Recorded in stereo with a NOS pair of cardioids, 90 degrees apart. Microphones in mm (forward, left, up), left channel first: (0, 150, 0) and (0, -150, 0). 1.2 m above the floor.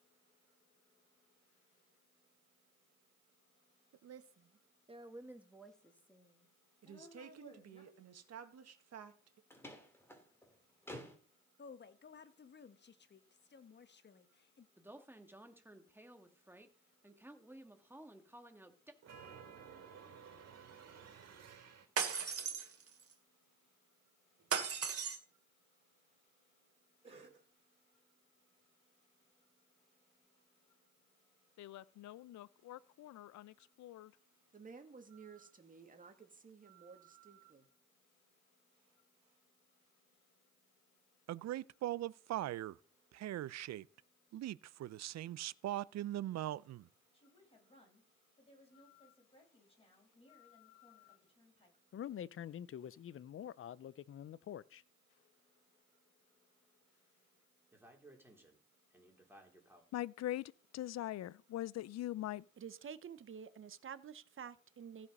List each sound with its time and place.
3.9 s a woman speaking: 65° right, 1.3 m; by 7.8 s 20° left, 4.5 m
6.8 s a woman speaking: 60° right, 2.0 m
9.5 s a door slam: 10° left, 3 m
11.6 s a woman speaking: 35° left, 1.4 m
14.8 s a woman speaking: 5° right, 2 m
19.0 s a chime: 55° right, 3 m
22.0 s breaking glass: 50° right, 2.5 m
27.0 s a cough: 20° right, 3.5 m
31.6 s a woman speaking: 70° left, 0.7 m
34.5 s a woman speaking: 25° right, 2 m
41.3 s a man speaking: 60° right, 0.5 m
47.1 s a woman speaking: 20° left, 6 m
51.9 s a man speaking: 45° left, 0.6 m
57.7 s a man speaking: 5° right, 4 m
59.9 s a woman speaking: 60° left, 0.5 m
62.6 s a woman speaking: 45° right, 0.8 m